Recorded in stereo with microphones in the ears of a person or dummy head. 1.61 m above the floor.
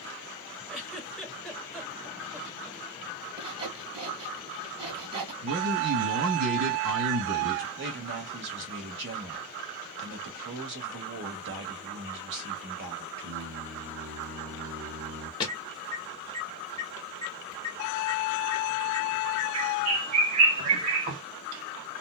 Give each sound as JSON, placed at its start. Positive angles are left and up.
{"t": 0.7, "sound": "a giggle", "side_deg": 0, "distance_m": 1.2}
{"t": 3.4, "sound": "sawing", "side_deg": -35, "distance_m": 1.9}
{"t": 5.4, "sound": "a man speaking", "side_deg": -80, "distance_m": 2.5}
{"t": 7.8, "sound": "a man speaking", "side_deg": -70, "distance_m": 1.8}
{"t": 13.2, "sound": "singing", "side_deg": -75, "distance_m": 1.8}
{"t": 15.4, "sound": "an alarm", "side_deg": 25, "distance_m": 1.3}
{"t": 19.5, "sound": "a bird", "side_deg": -35, "distance_m": 1.2}